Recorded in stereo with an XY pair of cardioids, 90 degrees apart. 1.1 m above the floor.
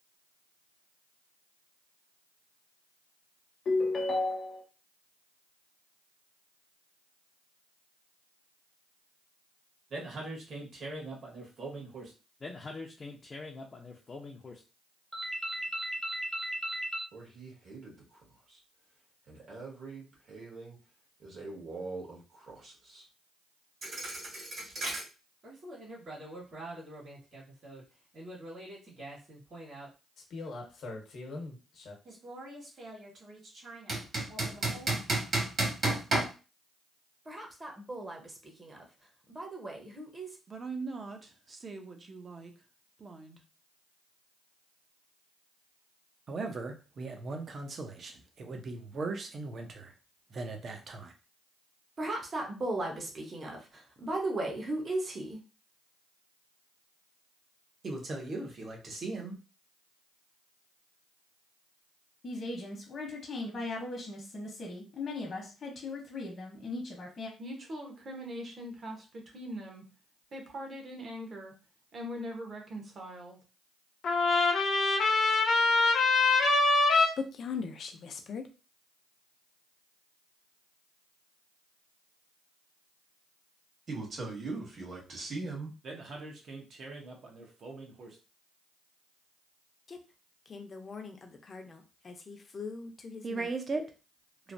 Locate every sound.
3.6 s a ringtone: 50° left, 1.0 m
9.9 s a man speaking: 50° right, 1.4 m
12.4 s a man speaking: 35° left, 0.5 m
15.1 s a ringtone: 25° right, 1.0 m
17.1 s a man speaking: 55° right, 1.4 m
23.8 s a thud: 55° right, 1.6 m
25.4 s a man speaking: 45° right, 1.8 m
30.2 s a man speaking: 70° left, 1.0 m
32.0 s a woman speaking: 50° right, 1.7 m
33.9 s hammering: 50° right, 1.7 m
37.2 s a woman speaking: 20° right, 0.9 m
40.5 s a woman speaking: 35° right, 0.6 m
46.3 s a man speaking: 45° right, 0.7 m
52.0 s a woman speaking: 40° right, 0.9 m
57.8 s a man speaking: 45° right, 1.0 m
62.2 s a woman speaking: 45° left, 0.9 m
67.4 s a woman speaking: 45° right, 1.0 m
74.0 s a trumpet: 60° left, 0.6 m
77.2 s a woman speaking: 65° left, 0.5 m
83.9 s a man speaking: 50° right, 1.5 m
85.8 s a man speaking: 60° right, 0.9 m
89.9 s a woman speaking: 40° left, 0.6 m
93.2 s a woman speaking: 35° right, 0.6 m